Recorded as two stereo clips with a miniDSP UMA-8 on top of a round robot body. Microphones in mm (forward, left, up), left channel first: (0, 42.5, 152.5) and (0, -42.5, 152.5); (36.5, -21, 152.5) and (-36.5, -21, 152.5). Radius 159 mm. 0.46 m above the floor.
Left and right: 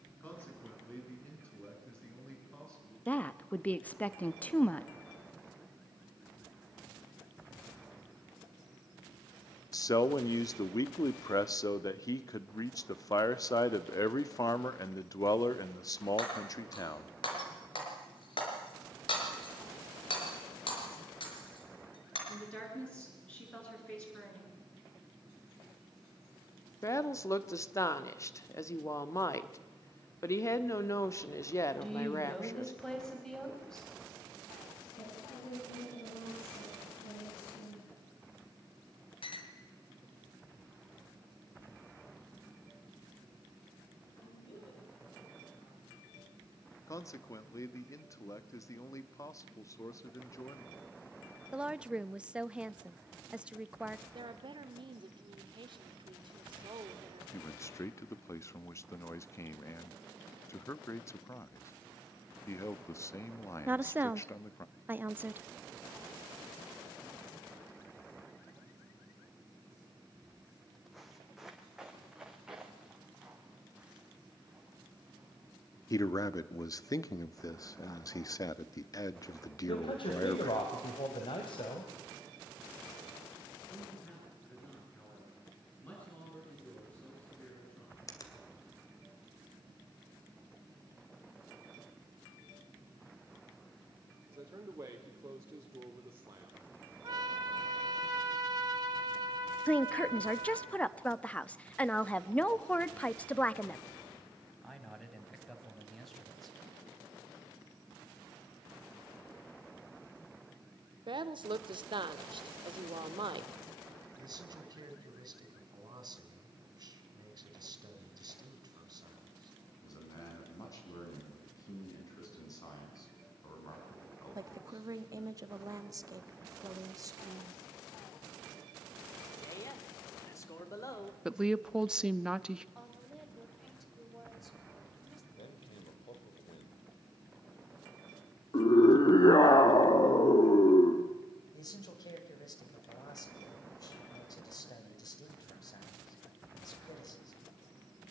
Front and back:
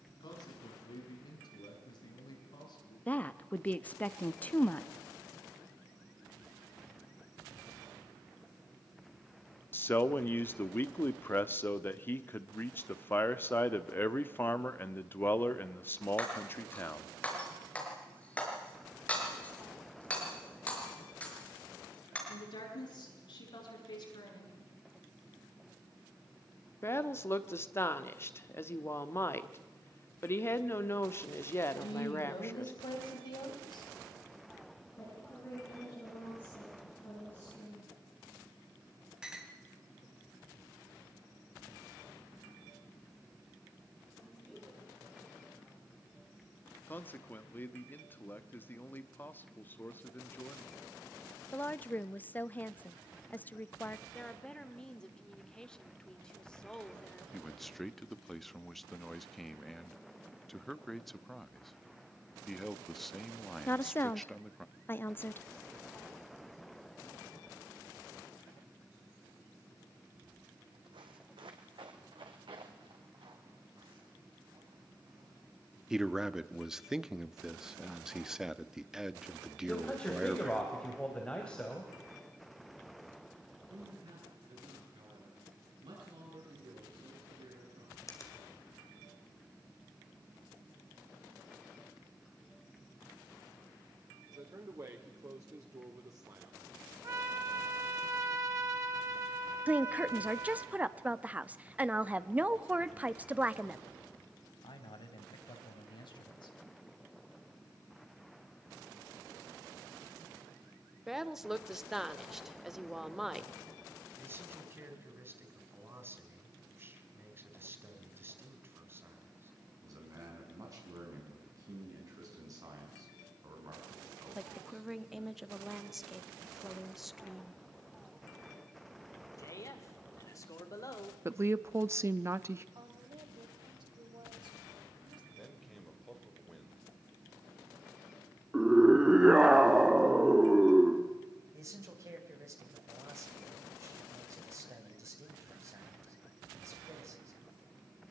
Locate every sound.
0.2 s a man speaking: 20° left, 7 m; by 3.0 s 10° left, 8 m
3.1 s a woman speaking: 40° left, 0.9 m
9.7 s a man speaking: 55° left, 1.1 m
16.2 s breaking glass: 75° left, 4.5 m
22.3 s a woman speaking: 15° left, 8 m
26.8 s a woman speaking: 50° left, 1.4 m
31.7 s a woman speaking: 10° left, 4 m
35.0 s a woman speaking: 65° left, 9 m
39.2 s a clink: 100° left, 2.5 m
44.2 s a woman speaking: 95° left, 8.5 m
46.9 s a man speaking: 55° left, 1.4 m
51.5 s a woman speaking: 30° right, 0.7 m
54.1 s a woman speaking: 80° right, 1.7 m
57.3 s a man speaking: 85° left, 0.8 m
63.7 s a woman speaking: 40° right, 0.9 m
70.2 s footsteps: 165° left, 0.8 m; by 75.8 s 170° right, 6.5 m
75.9 s a man speaking: 100° left, 1.0 m
79.7 s a man speaking: 80° left, 3 m
83.7 s a man speaking: 160° left, 8 m
88.1 s a finger snap: 45° left, 3 m
94.3 s a man speaking: 145° right, 2 m
97.0 s a trumpet: 135° right, 2.5 m
99.7 s a woman speaking: 140° left, 1.0 m
104.6 s a man speaking: 5° left, 3.5 m
111.1 s a woman speaking: 95° right, 1.5 m
114.2 s a man speaking: 125° right, 3.5 m
119.8 s a man speaking: 135° left, 6 m
124.3 s a woman speaking: 95° right, 1.3 m
129.4 s a man speaking: 40° left, 2.5 m
131.2 s a woman speaking: 165° right, 0.9 m
132.8 s a woman speaking: straight behind, 3.5 m
135.3 s a man speaking: 90° left, 3 m
138.5 s a scream: 105° left, 1.2 m
141.5 s a man speaking: 130° left, 3.5 m